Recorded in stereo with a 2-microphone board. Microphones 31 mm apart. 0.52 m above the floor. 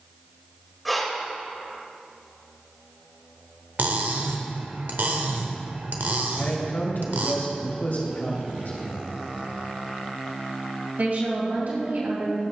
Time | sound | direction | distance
0.8 | breathing | centre (ahead or behind) | 1.2 m
3.8 | cutlery clinking | 70° right (ahead or behind) | 0.9 m
6.3 | a man speaking | 65° left (ahead or behind) | 2.5 m
11.0 | a woman speaking | 75° right (ahead or behind) | 3 m